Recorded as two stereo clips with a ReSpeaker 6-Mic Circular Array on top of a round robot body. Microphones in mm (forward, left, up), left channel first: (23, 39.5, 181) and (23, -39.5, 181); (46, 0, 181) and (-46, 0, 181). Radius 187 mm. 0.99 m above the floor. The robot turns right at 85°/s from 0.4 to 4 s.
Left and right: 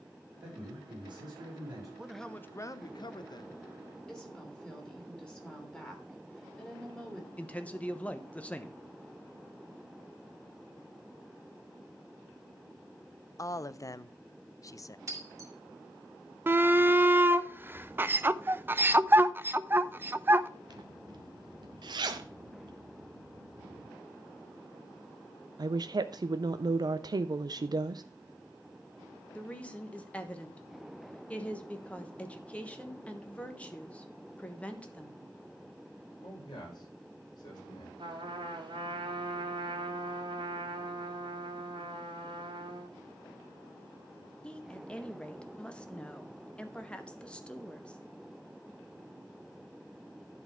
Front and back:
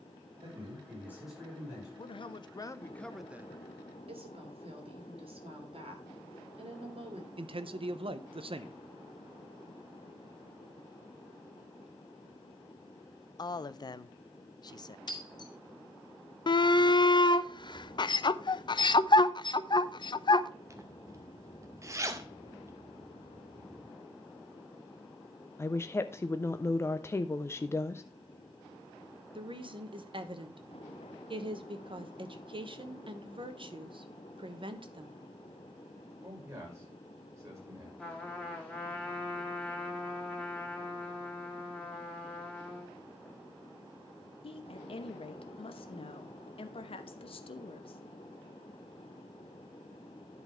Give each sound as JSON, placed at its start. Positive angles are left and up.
{"t": 0.4, "sound": "a man speaking", "azimuth_deg": -170, "distance_m": 4.5}
{"t": 2.0, "sound": "a man speaking", "azimuth_deg": -10, "distance_m": 0.7}
{"t": 4.1, "sound": "a woman speaking", "azimuth_deg": 170, "distance_m": 2.5}
{"t": 7.4, "sound": "a man speaking", "azimuth_deg": 165, "distance_m": 0.8}
{"t": 13.4, "sound": "a man speaking", "azimuth_deg": 40, "distance_m": 0.5}
{"t": 15.1, "sound": "breaking glass", "azimuth_deg": -40, "distance_m": 2.0}
{"t": 16.5, "sound": "a shout", "azimuth_deg": -25, "distance_m": 0.5}
{"t": 20.7, "sound": "a zipper", "azimuth_deg": -120, "distance_m": 0.6}
{"t": 25.6, "sound": "a woman speaking", "azimuth_deg": -60, "distance_m": 0.6}
{"t": 29.4, "sound": "a woman speaking", "azimuth_deg": 165, "distance_m": 1.3}
{"t": 36.2, "sound": "a man speaking", "azimuth_deg": 125, "distance_m": 6.0}
{"t": 38.0, "sound": "a trumpet", "azimuth_deg": -80, "distance_m": 2.0}
{"t": 44.4, "sound": "a woman speaking", "azimuth_deg": 15, "distance_m": 1.1}